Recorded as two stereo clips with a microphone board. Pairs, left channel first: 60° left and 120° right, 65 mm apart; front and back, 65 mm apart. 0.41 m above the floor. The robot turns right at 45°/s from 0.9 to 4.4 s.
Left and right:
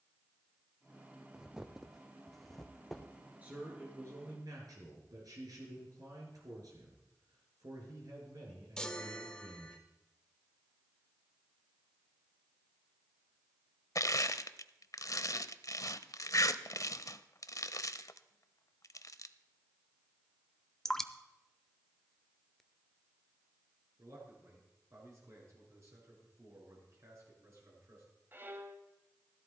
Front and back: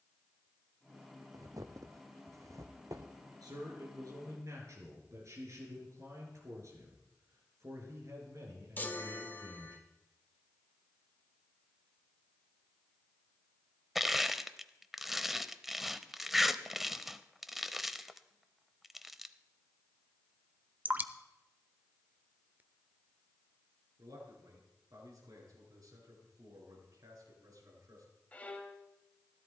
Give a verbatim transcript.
Sir, it was only natural that she should incline towards him, for he had many and great advantages. Reluctantly, Bobby's glance went to the center of the floor where the casket rested on a trestle.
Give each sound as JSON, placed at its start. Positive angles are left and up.
{"t": 1.3, "sound": "footsteps", "azimuth_deg": 160, "distance_m": 1.2}
{"t": 3.4, "sound": "a man speaking", "azimuth_deg": 175, "distance_m": 6.0}
{"t": 8.8, "sound": "a chime", "azimuth_deg": 0, "distance_m": 1.1}
{"t": 13.9, "sound": "crushing", "azimuth_deg": 95, "distance_m": 0.6}
{"t": 20.9, "sound": "dripping", "azimuth_deg": 140, "distance_m": 0.7}
{"t": 24.0, "sound": "a man speaking", "azimuth_deg": -160, "distance_m": 7.0}
{"t": 28.3, "sound": "a violin", "azimuth_deg": -65, "distance_m": 1.3}